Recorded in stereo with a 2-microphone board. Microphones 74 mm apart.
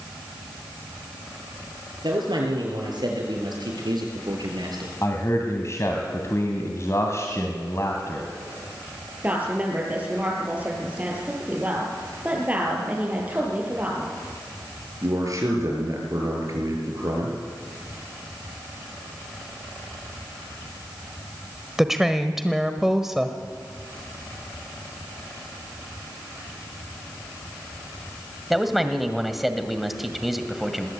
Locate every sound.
2.0 s a man speaking: 80° right, 7 m; by 4.9 s 65° right (ahead or behind), 6 m
5.0 s a man speaking: 40° left (ahead or behind), 2.5 m
9.2 s a woman speaking: 20° right (ahead or behind), 6 m
15.0 s a man speaking: 50° right (ahead or behind), 6.5 m
21.8 s a woman speaking: 5° right (ahead or behind), 1.1 m
28.5 s a man speaking: centre (ahead or behind), 1.8 m